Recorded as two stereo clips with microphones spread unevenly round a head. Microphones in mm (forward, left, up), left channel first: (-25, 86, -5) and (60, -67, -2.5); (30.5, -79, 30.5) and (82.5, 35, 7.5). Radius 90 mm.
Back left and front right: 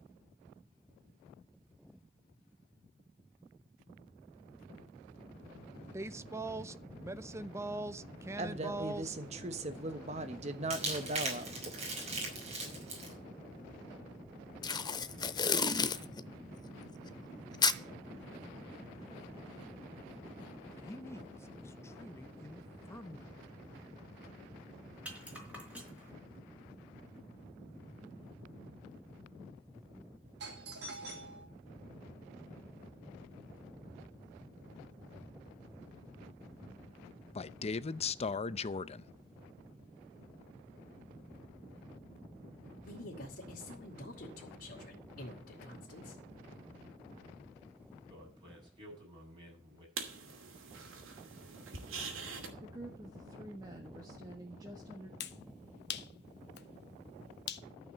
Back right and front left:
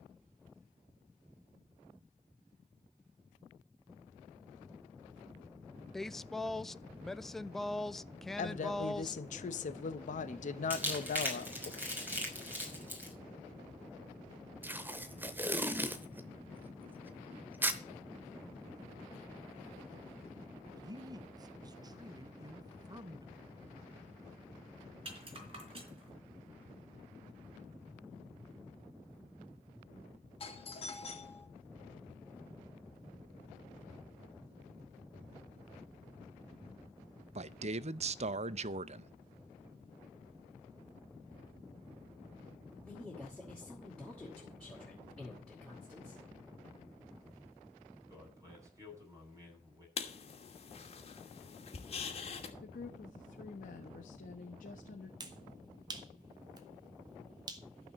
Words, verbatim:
Baseballs, medicine balls, cannonballs. Evidently, this intrusive little body did not know Balrog. By David Starr Jordan. Lady Augusta is so indulgent to her children, interrupted Constance. God plants guilt among men who wait. The group of the three men were standing just under.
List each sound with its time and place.
5.9 s a woman speaking: 5° right, 0.5 m
8.4 s a woman speaking: 110° right, 1.3 m
10.7 s crumpling: 10° right, 6 m
14.6 s tape being pulled: 150° left, 0.7 m
20.7 s a man speaking: 50° left, 0.9 m
25.1 s a rattle: 20° left, 4.5 m
30.4 s a doorbell: 75° right, 3 m
37.4 s a man speaking: 70° left, 0.6 m
42.8 s a woman speaking: 155° left, 2.5 m
48.1 s a man speaking: straight ahead, 8.5 m
50.0 s writing: 80° right, 2.5 m
52.6 s a woman speaking: 130° right, 1.5 m
55.2 s a finger snap: 115° left, 1.2 m